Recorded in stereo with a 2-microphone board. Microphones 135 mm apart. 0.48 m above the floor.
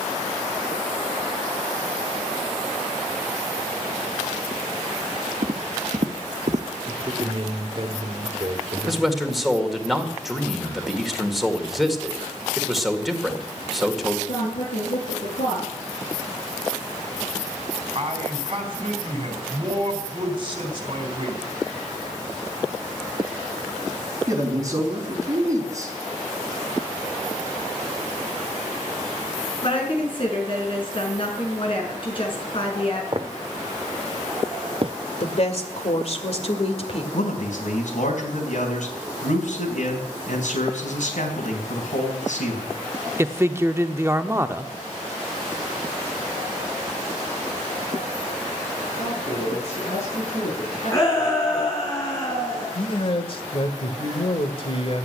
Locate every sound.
5.4 s footsteps: 50° right (ahead or behind), 1.8 m; by 6.7 s 60° right (ahead or behind), 1.1 m
6.9 s a man speaking: 45° right (ahead or behind), 1.5 m
8.9 s a man speaking: centre (ahead or behind), 1.9 m
14.3 s a woman speaking: 70° left (ahead or behind), 6.5 m
17.9 s a man speaking: 40° right (ahead or behind), 3.5 m
24.3 s a man speaking: 25° right (ahead or behind), 4 m
29.6 s a woman speaking: 40° left (ahead or behind), 5 m
33.1 s footsteps: 40° right (ahead or behind), 1.4 m; by 35.0 s 45° right (ahead or behind), 0.6 m
35.2 s a woman speaking: 50° left (ahead or behind), 2 m
37.1 s a man speaking: 70° left (ahead or behind), 4 m
43.2 s a man speaking: 20° right (ahead or behind), 0.7 m
49.0 s a man speaking: 50° left (ahead or behind), 7 m
50.9 s a shout: 25° left (ahead or behind), 4.5 m
52.8 s a man speaking: 45° left (ahead or behind), 1.5 m